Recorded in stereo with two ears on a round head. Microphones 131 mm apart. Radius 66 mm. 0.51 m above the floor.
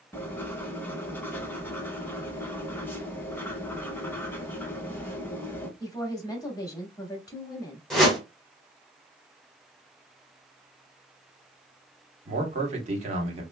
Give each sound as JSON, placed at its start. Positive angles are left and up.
{"t": 0.1, "sound": "writing", "side_deg": 15, "distance_m": 0.7}
{"t": 5.8, "sound": "a woman speaking", "side_deg": 25, "distance_m": 0.9}
{"t": 7.9, "sound": "a whoosh", "side_deg": 5, "distance_m": 1.0}
{"t": 12.2, "sound": "a man speaking", "side_deg": -45, "distance_m": 1.0}